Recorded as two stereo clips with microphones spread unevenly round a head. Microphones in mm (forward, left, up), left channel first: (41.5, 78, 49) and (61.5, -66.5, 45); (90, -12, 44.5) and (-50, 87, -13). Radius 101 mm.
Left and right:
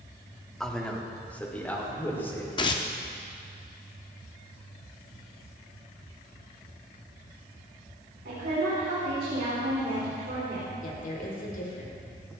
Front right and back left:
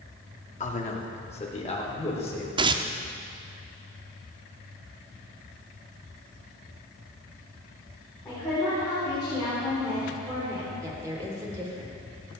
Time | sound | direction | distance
0.6 | a man speaking | 10° left | 1.9 m
2.6 | tearing paper | 70° left | 0.7 m
8.2 | a woman speaking | 115° right | 4 m
10.8 | a woman speaking | 70° left | 3.5 m